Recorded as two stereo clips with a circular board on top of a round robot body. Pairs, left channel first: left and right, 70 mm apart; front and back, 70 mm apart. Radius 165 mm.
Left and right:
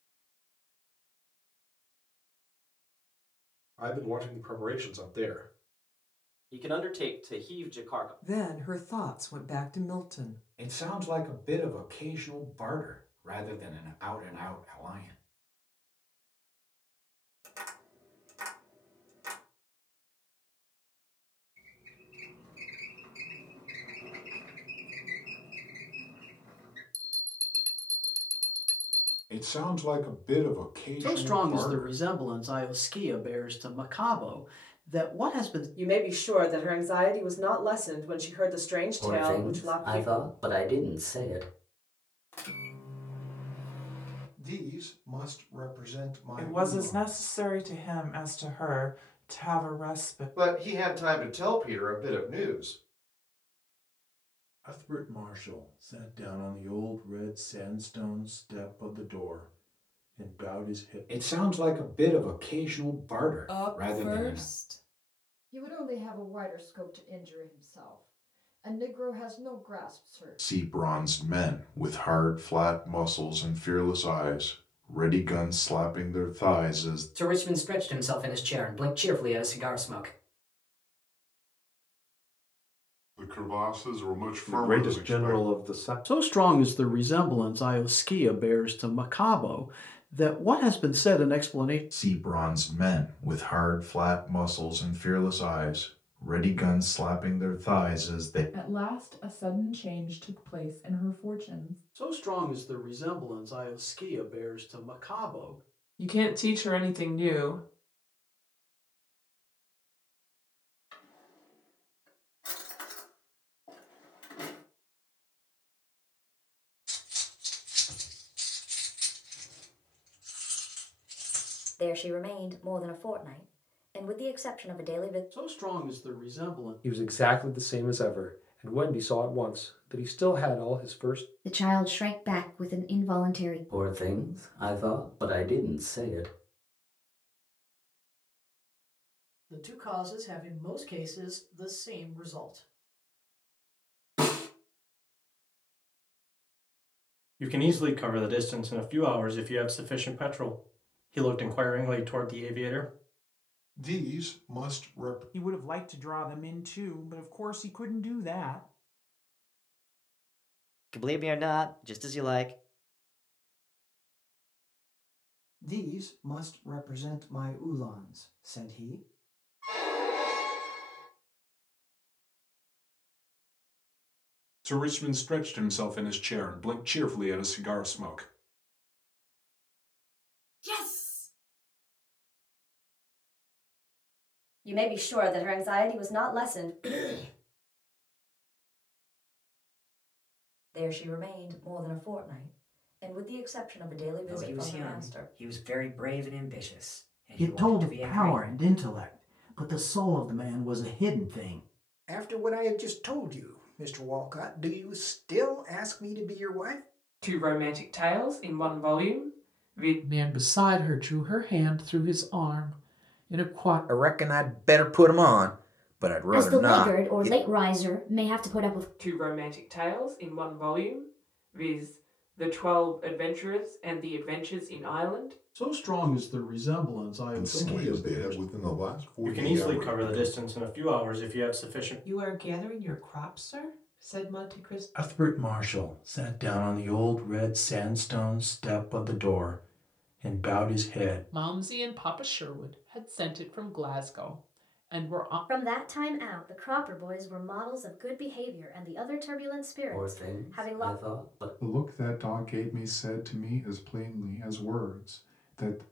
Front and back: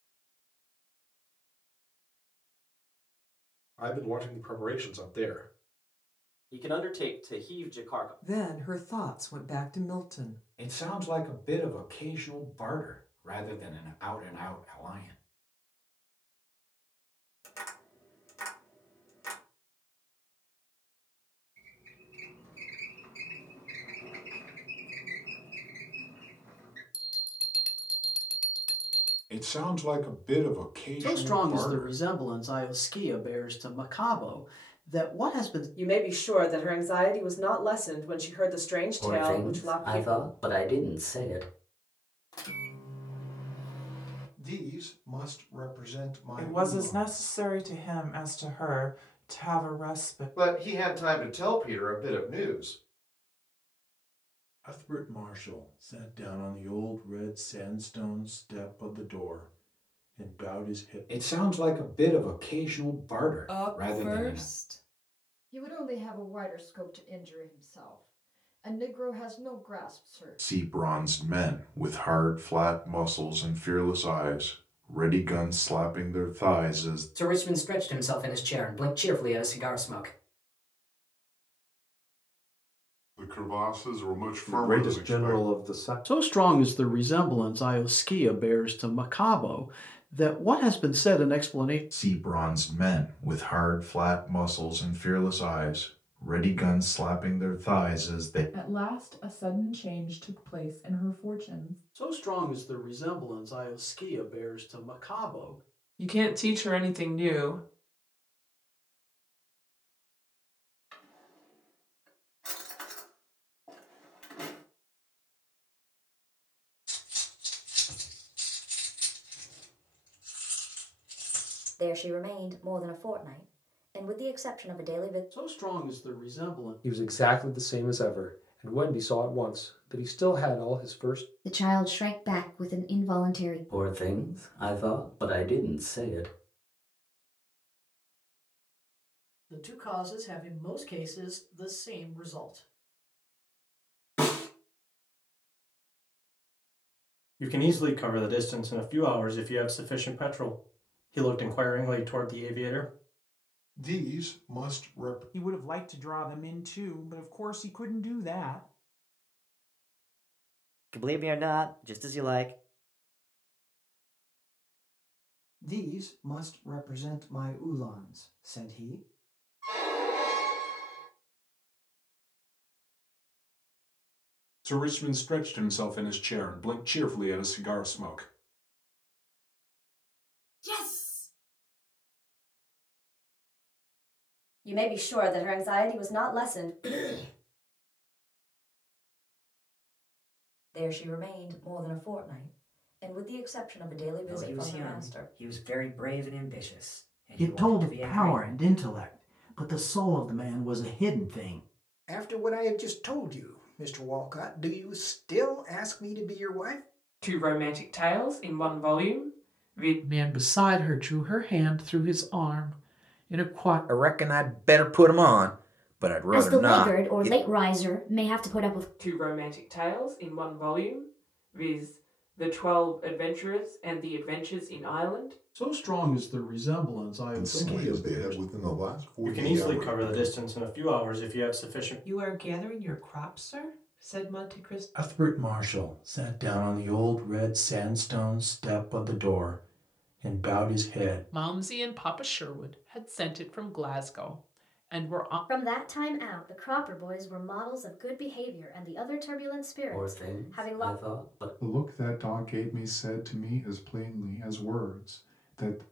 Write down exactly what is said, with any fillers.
I've been watching the preparations up there. You can undertake to heave Jakarta. Then her thoughts went back to Milton. It sounds like a bit of occasional barter rather than an out-and-out alliance. It sounds like a bit of occasional So strong is the barter. resemblance Ioskia bears to Makabo that what has been... You may be sure that her anxiety was not lessened when she heard the strange Poor tale things, which La I thought, but I didn't say it. These must represent my... It was as necessary to him as to her to have a respite. But he had time to tell Peter a bit of news. Cuthbert Marshall sat down on the old red sandstone step of the door and bowed his head. It sounds like a bit of occasional barter Up rather first. than... He would only have a wider scope to injure himself. A Negro has no grasp, sir. See bronzed men with hard, flat muscles and fearless eyes, ready guns slapping their thighs as... Sir Richmond stretched himself in his chair and blinked cheerfully at a cigar smoke. The crevasses were much firmer. The greatest general of the sector. So strong is the resemblance Ioskia bears to Makabo that what has been said in explanation... See bronzed men with hard, flat muscles and fearless eyes, ready guns slapping their thighs as they... At last, a sudden change took place in her fortunes. So strong is the resemblance Ioskia bears to Makabo. You can't teach her anything new. There she remained more than a fortnight, and with the exception of a daily visit... So strong is the resemblance... He was exactly the same as ever, and Wendy saw at once that he still had all his first... The child shrank back with an involuntary... Poor things, I thought, but I didn't say it. The two causes have in most cases the same result. You can easily cover the distance in a few hours if you have sufficient petrol. He looked inquiringly toward the aviator. These must rep... He would have liked to draw them in too, but of course he couldn't do that. You can believe me or not, just as you like. These must represent my Ulans, said he. Sir Richmond stretched himself in his chair and blinked cheerfully at a cigar smoke. You may be sure that her anxiety was not lessened. There she remained more than a fortnight, and with the exception of a daily visit from the master. He was very brave and ambitious. And he told of power and intellect, but the soul of the man was a hidden thing. After what I have just told you, Mister Walcott, do you still ask me to be your wife? Two romantic tales in one volume. The man beside her drew her hand through his arm. In a quiet... I reckon I'd better put him on, but I'd rather not. As the not. laggard or it... late riser may have to put up with... Two romantic tales in one volume, viz. The Twelve Adventurers and the Adventures in Ireland. So strong is the resemblance I have seen. within the last You can easily hours. cover the distance in a few hours if you have sufficient... You are gathering your crops, sir? Said Monte Cristo. Cuthbert Marshall sat down on the old red sandstone step of the door and bowed his head. Malmsey and Papa Sherwood had sent it from Glasgow, and were on... From that time out, the Cropper boys were models of good behavior and the other turbulent spirits, things, having lost... But... The look that dog gave me said to me as plainly as words that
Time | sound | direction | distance
3.8 | a man speaking | 55° right | 1.9 m
6.5 | a man speaking | 20° right | 1.8 m
8.2 | a woman speaking | 40° left | 0.8 m
10.6 | a man speaking | 40° right | 2 m
17.4 | tapping | 50° right | 1.4 m
21.6 | a squeak | 50° right | 2.5 m
26.9 | a bell | 100° right | 0.9 m
29.3 | a man speaking | 85° left | 1.2 m
31.0 | a man speaking | 20° right | 1.1 m
35.8 | a woman speaking | 45° right | 2 m
39.0 | a man speaking | 50° right | 2.5 m
42.3 | a microwave | 30° left | 0.6 m
44.4 | a man speaking | 45° right | 1.7 m
46.4 | a woman speaking | 20° left | 1.2 m
50.4 | a man speaking | 40° right | 1.9 m
54.6 | a man speaking | 60° right | 1.6 m
61.1 | a man speaking | 25° right | 1.7 m
63.5 | a woman speaking | 75° left | 0.6 m
65.5 | a woman speaking | 60° right | 1.5 m
70.4 | a man speaking | 120° left | 0.7 m
77.2 | a man speaking | 20° right | 2.5 m
83.2 | a man speaking | 15° right | 2 m
84.5 | a man speaking | 20° left | 1.0 m
86.0 | a man speaking | 50° left | 0.7 m
91.9 | a man speaking | 45° left | 1.2 m
98.5 | a woman speaking | 35° left | 1.3 m
102.0 | a man speaking | 35° right | 2.5 m
106.0 | a woman speaking | 95° left | 1.1 m
110.9 | a drawer | 80° left | 1.3 m
116.9 | a dropped coin | 10° right | 1.9 m
121.8 | a woman speaking | 150° left | 0.9 m
125.3 | a man speaking | 20° right | 1.1 m
126.8 | a man speaking | 25° left | 0.7 m
131.4 | a woman speaking | 20° left | 0.5 m
133.7 | a man speaking | 55° right | 1.8 m
139.5 | a man speaking | 55° right | 2 m
144.2 | a snare drum | 60° right | 2.0 m
147.4 | a man speaking | 15° right | 1.1 m
153.8 | a man speaking | 5° right | 2.0 m
155.3 | a woman speaking | 40° left | 0.5 m
160.9 | a man speaking | 165° left | 0.5 m
165.6 | a man speaking | 45° left | 0.8 m
169.6 | a squeak | 140° right | 1.0 m
174.7 | a man speaking | 10° right | 1.0 m
180.6 | a woman speaking | 20° right | 1.2 m
184.7 | a woman speaking | 20° right | 2.5 m
186.8 | a cough | 15° right | 0.8 m
190.7 | a woman speaking | 45° right | 1.7 m
194.2 | a man speaking | 5° right | 1.8 m
197.4 | a man speaking | 80° right | 1.0 m
202.1 | a man speaking | 40° right | 1.0 m
207.2 | a woman speaking | 50° right | 1.5 m
210.0 | a woman speaking | 105° right | 0.6 m
213.9 | a man speaking | 135° right | 0.5 m
216.3 | a woman speaking | 65° right | 1.4 m
219.0 | a woman speaking | 10° right | 1.7 m
225.6 | a man speaking | 45° left | 1.2 m
227.3 | a man speaking | 145° left | 1.0 m
229.2 | a man speaking | 30° right | 1.5 m
232.1 | a woman speaking | 65° left | 1.4 m
234.9 | a man speaking | 160° left | 0.8 m
241.3 | a woman speaking | 90° right | 0.6 m
245.5 | a woman speaking | 35° right | 1.1 m
249.9 | a man speaking | 55° right | 2.5 m
251.6 | a man speaking | 40° left | 1.3 m